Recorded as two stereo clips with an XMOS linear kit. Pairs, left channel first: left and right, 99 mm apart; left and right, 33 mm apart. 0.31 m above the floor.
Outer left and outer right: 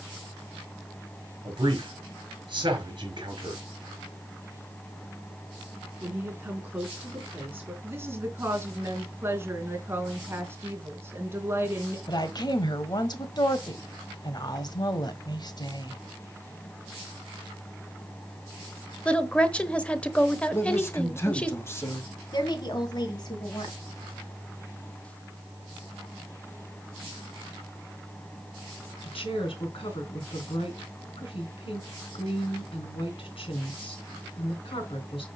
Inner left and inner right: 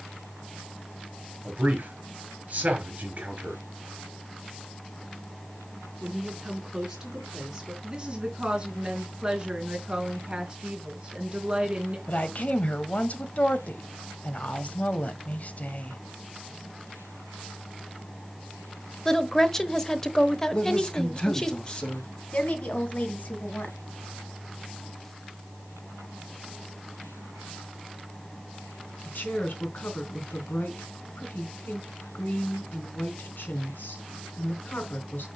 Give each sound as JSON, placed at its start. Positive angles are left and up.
{"t": 1.4, "sound": "a man speaking", "side_deg": -50, "distance_m": 5.0}
{"t": 6.0, "sound": "a woman speaking", "side_deg": -20, "distance_m": 4.0}
{"t": 7.8, "sound": "a woman speaking", "side_deg": -25, "distance_m": 3.0}
{"t": 12.1, "sound": "a woman speaking", "side_deg": 45, "distance_m": 1.3}
{"t": 19.1, "sound": "a woman speaking", "side_deg": 10, "distance_m": 0.9}
{"t": 20.5, "sound": "a man speaking", "side_deg": 25, "distance_m": 2.0}
{"t": 22.3, "sound": "a woman speaking", "side_deg": 45, "distance_m": 2.5}
{"t": 29.1, "sound": "a woman speaking", "side_deg": 65, "distance_m": 3.0}